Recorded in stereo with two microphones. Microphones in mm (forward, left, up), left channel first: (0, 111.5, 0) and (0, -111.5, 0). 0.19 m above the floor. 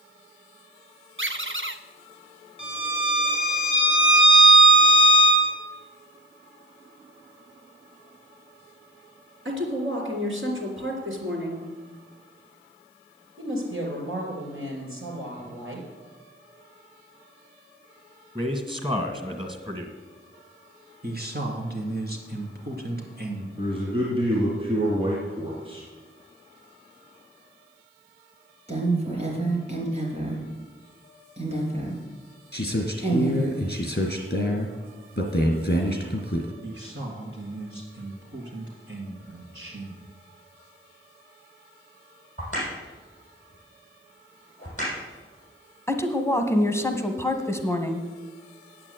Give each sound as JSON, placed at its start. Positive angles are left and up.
{"t": 1.2, "sound": "a squeak", "side_deg": -60, "distance_m": 0.7}
{"t": 2.6, "sound": "a violin", "side_deg": 25, "distance_m": 3.5}
{"t": 9.4, "sound": "a woman speaking", "side_deg": -60, "distance_m": 3.0}
{"t": 13.4, "sound": "a woman speaking", "side_deg": -65, "distance_m": 4.0}
{"t": 18.4, "sound": "a man speaking", "side_deg": -25, "distance_m": 1.7}
{"t": 21.0, "sound": "a man speaking", "side_deg": -45, "distance_m": 2.5}
{"t": 23.6, "sound": "a man speaking", "side_deg": -25, "distance_m": 2.5}
{"t": 28.7, "sound": "a woman speaking", "side_deg": -30, "distance_m": 3.5}
{"t": 32.5, "sound": "a man speaking", "side_deg": 50, "distance_m": 2.5}
{"t": 36.6, "sound": "a man speaking", "side_deg": -55, "distance_m": 2.5}
{"t": 42.4, "sound": "a crack", "side_deg": 35, "distance_m": 5.0}
{"t": 45.9, "sound": "a woman speaking", "side_deg": 10, "distance_m": 1.0}